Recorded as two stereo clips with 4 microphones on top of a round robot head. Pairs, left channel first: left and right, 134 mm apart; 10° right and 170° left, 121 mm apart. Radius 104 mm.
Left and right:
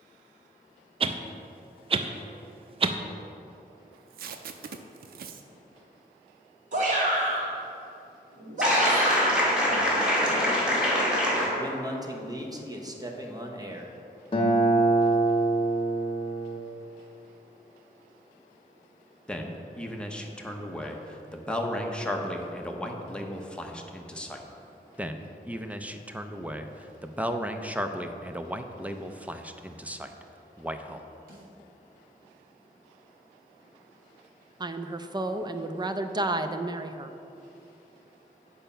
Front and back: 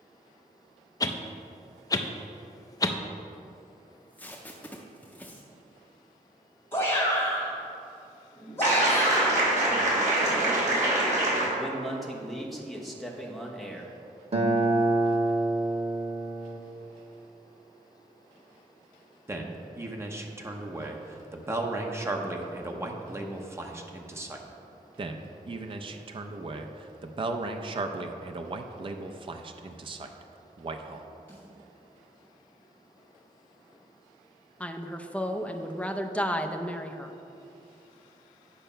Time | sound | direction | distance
1.0 | a whoosh | 60° right | 0.5 m
3.9 | tape being pulled | 90° right | 0.6 m
6.7 | a shout | 85° right | 2 m
8.6 | a clap | 175° right | 2.5 m
11.6 | a man speaking | 100° right | 1.1 m
14.3 | a guitar | 135° left | 1.2 m
19.3 | a man speaking | 160° left | 1.0 m
25.0 | a man speaking | 165° right | 0.6 m
31.3 | a snare drum | 90° right | 3 m
34.6 | a woman speaking | 80° right | 0.5 m